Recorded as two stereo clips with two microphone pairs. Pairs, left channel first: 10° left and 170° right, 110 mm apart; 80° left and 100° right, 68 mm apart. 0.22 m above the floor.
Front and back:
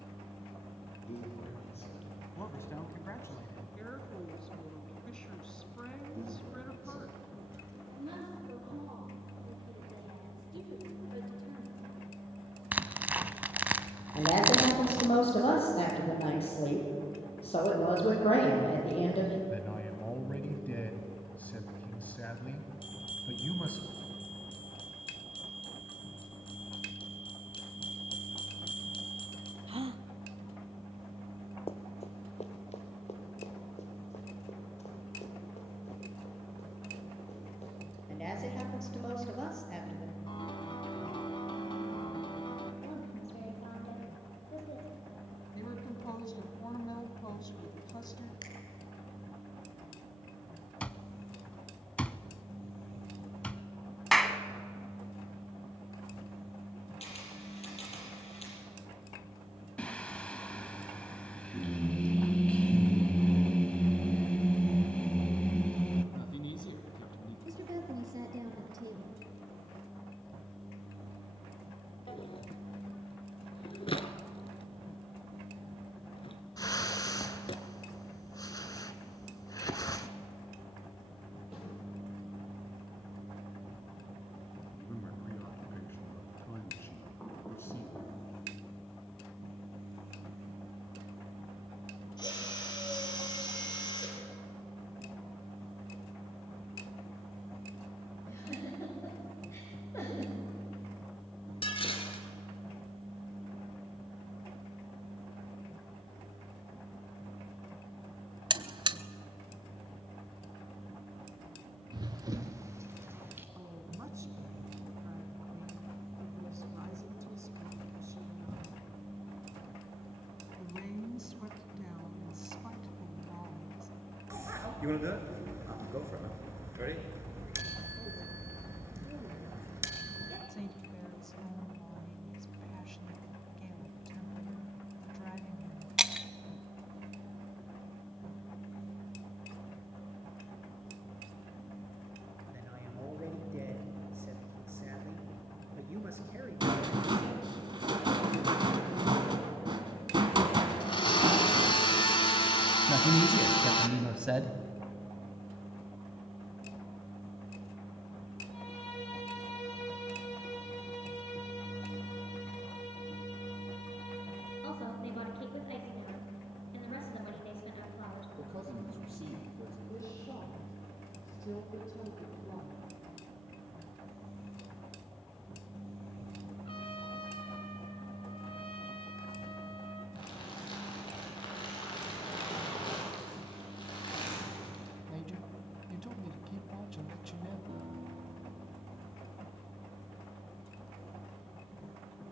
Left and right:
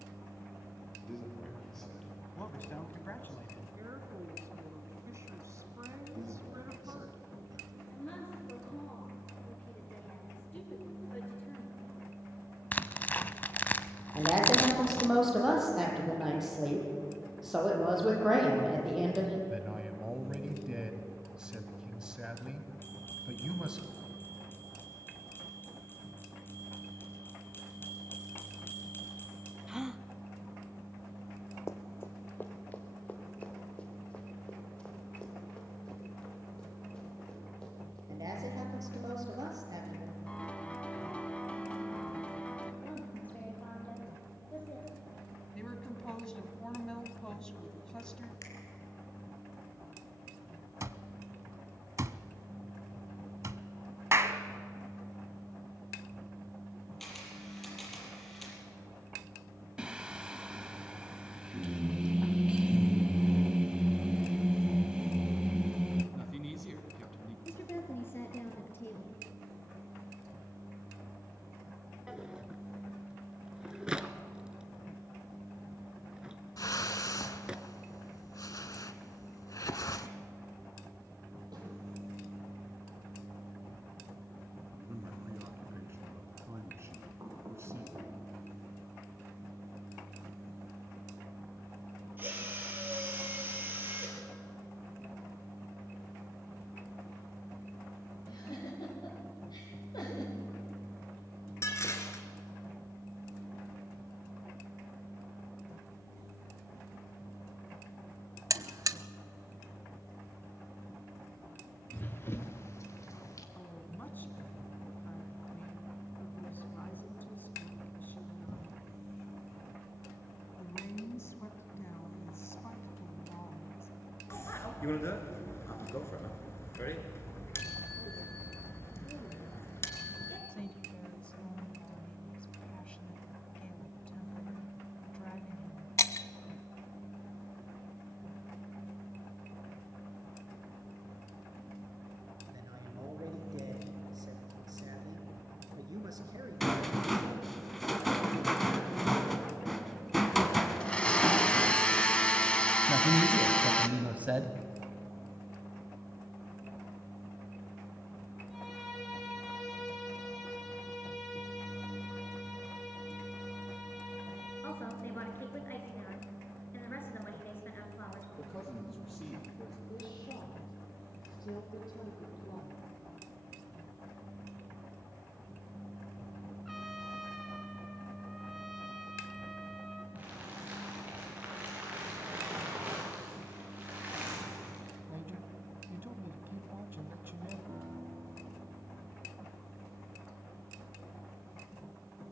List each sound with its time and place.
1.0 s a man speaking: 5° right, 5 m; by 3.4 s straight ahead, 6 m
2.4 s a man speaking: 55° left, 1.5 m
3.8 s a woman speaking: 70° right, 1.9 m
6.1 s a man speaking: 105° right, 4.5 m
7.9 s a woman speaking: 140° left, 5.5 m
12.7 s tearing paper: 120° left, 0.6 m
14.2 s a woman speaking: 15° right, 6.5 m
19.5 s a man speaking: 35° right, 1.4 m
22.8 s a bell: 30° left, 2.5 m
29.7 s a gasp: 175° left, 0.6 m
31.7 s running footsteps: 35° left, 1.0 m; by 38.0 s 5° left, 7 m
38.1 s a woman speaking: 75° right, 4.5 m
40.3 s a piano: 15° left, 1.2 m
42.8 s a woman speaking: 15° left, 5.5 m
45.5 s a woman speaking: 10° left, 1.8 m
48.4 s a finger snap: 50° left, 3 m
50.8 s an alarm clock: 65° right, 0.6 m
54.1 s a clap: 75° right, 1.2 m
57.0 s a camera shutter: 5° right, 6.5 m
59.8 s singing: 40° right, 1.0 m
66.1 s a man speaking: 10° right, 1.5 m
67.5 s a woman speaking: 135° left, 3.5 m
72.1 s a drawer: 20° right, 1.2 m
76.6 s a whoosh: 60° left, 1.1 m
81.5 s a snare drum: 85° right, 7 m
84.8 s a man speaking: 55° right, 2.5 m
87.2 s knocking: 60° right, 7.5 m
92.2 s a drill: 40° right, 4 m
98.3 s a giggle: 70° left, 8.5 m
101.6 s dishes clattering: 40° left, 2 m
108.5 s a buzzer: 125° right, 0.5 m
111.9 s running footsteps: 140° left, 1.2 m; by 113.5 s 120° left, 2 m
113.5 s a woman speaking: 135° left, 2 m
118.5 s an explosion: 70° right, 5.5 m
120.6 s a woman speaking: 105° left, 1.6 m
124.3 s a bicycle bell: 125° left, 2 m
130.5 s a woman speaking: 85° left, 1.1 m
136.0 s breaking glass: 105° left, 0.6 m
142.5 s a man speaking: 105° right, 3 m
146.6 s a rattle: 165° left, 1.7 m
150.8 s a blender: 15° left, 1.1 m
152.9 s a man speaking: 110° right, 1.2 m
158.5 s a violin: 5° right, 6.5 m
164.6 s a woman speaking: 30° left, 4 m
168.4 s a man speaking: 155° left, 5 m
169.9 s a woman speaking: 70° left, 6 m
176.7 s a trumpet: 10° right, 2.5 m
180.2 s crumpling: 35° right, 7.5 m
185.1 s a man speaking: 85° right, 1.0 m
187.7 s a guitar: 135° right, 3 m